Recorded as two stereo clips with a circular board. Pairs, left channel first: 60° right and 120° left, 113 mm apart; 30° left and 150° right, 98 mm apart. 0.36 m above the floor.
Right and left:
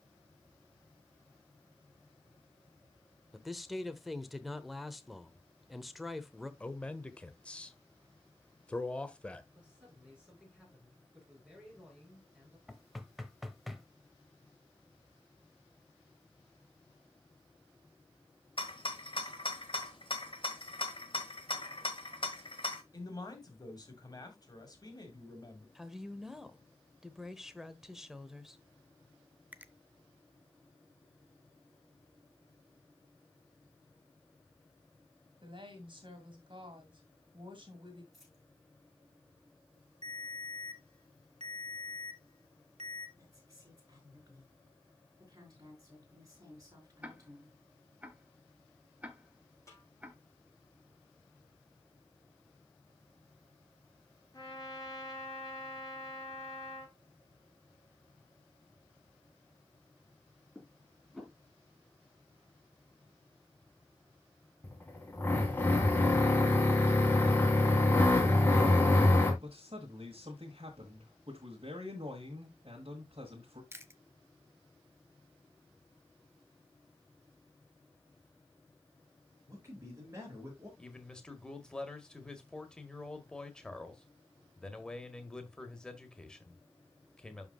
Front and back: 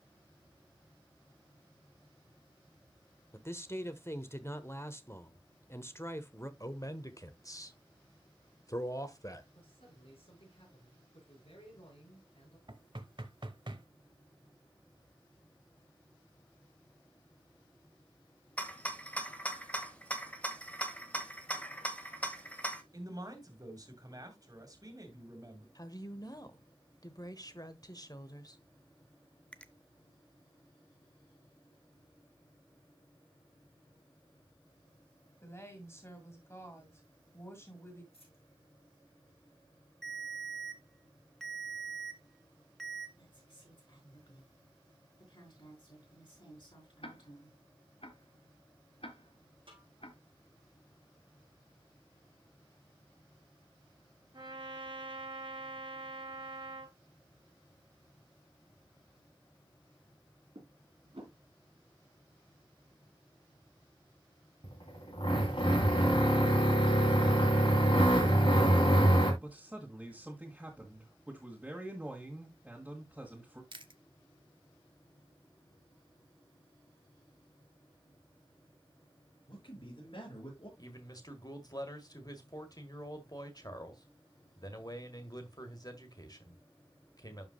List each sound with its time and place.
3.3 s a man speaking: 35° left, 0.9 m
6.6 s a man speaking: 15° left, 1.0 m
9.5 s a man speaking: 40° left, 5.5 m
12.7 s knocking: 150° right, 1.0 m
18.6 s a rattle: 45° right, 1.4 m
22.9 s a man speaking: 105° right, 2.5 m
25.8 s a woman speaking: 35° left, 1.1 m
29.5 s a finger snap: 80° left, 0.6 m
35.4 s a woman speaking: 90° left, 2.5 m
38.1 s a dropped coin: 30° left, 5.5 m
40.0 s a ringtone: 115° left, 1.7 m
43.2 s a woman speaking: 65° left, 6 m
47.0 s ticking: 45° left, 0.9 m
49.7 s a snare drum: 120° right, 4.5 m
54.3 s a trumpet: 110° right, 3.5 m
60.5 s dishes clattering: 155° right, 4 m
64.6 s a drill: 10° left, 2.5 m
69.4 s a man speaking: 135° left, 1.7 m
73.7 s chewing: 175° right, 0.7 m
79.5 s a man speaking: 60° left, 5.5 m
80.8 s a man speaking: 20° left, 1.7 m